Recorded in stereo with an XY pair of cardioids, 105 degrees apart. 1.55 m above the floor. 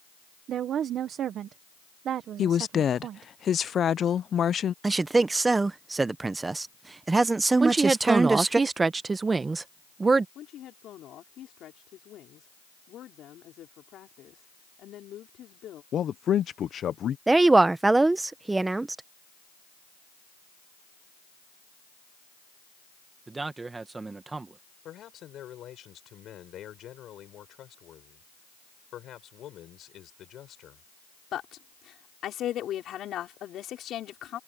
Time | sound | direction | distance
0.5 | a woman speaking | 65° right | ?
2.4 | a woman speaking | 45° left | ?
4.8 | a man speaking | 25° right | ?
7.6 | a woman speaking | 30° right | ?
10.3 | a woman speaking | 70° left | ?
15.9 | a man speaking | 55° left | ?
17.3 | a woman speaking | 20° right | ?
23.3 | a man speaking | 25° right | ?
24.9 | a man speaking | 65° left | ?
31.3 | a woman speaking | 65° left | ?